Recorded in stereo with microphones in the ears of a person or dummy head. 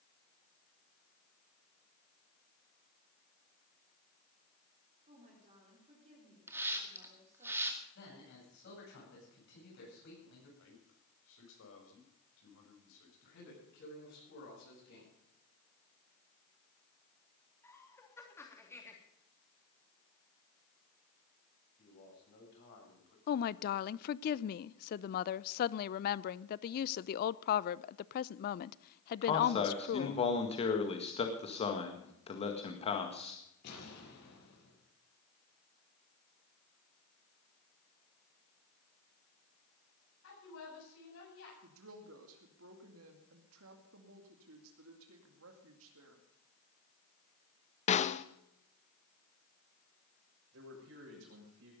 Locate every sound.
5.1 s a woman speaking: 35° right (ahead or behind), 4.5 m
6.5 s a hiss: 15° right (ahead or behind), 2 m
8.0 s a man speaking: 70° left (ahead or behind), 9 m
10.6 s a man speaking: 80° left, 6 m
13.2 s a man speaking: 70° left (ahead or behind), 9.5 m
17.6 s laughter: 15° left (ahead or behind), 3 m
21.8 s a man speaking: 65° left (ahead or behind), 7.5 m
23.3 s a woman speaking: 50° left (ahead or behind), 0.5 m
29.2 s a man speaking: 35° left (ahead or behind), 1.8 m
33.6 s an explosion: 60° left (ahead or behind), 6 m
40.2 s a woman speaking: 80° left, 9 m
41.6 s a woman speaking: 80° right, 2 m
47.9 s a snare drum: 40° left (ahead or behind), 0.6 m
50.5 s a man speaking: 80° right, 6.5 m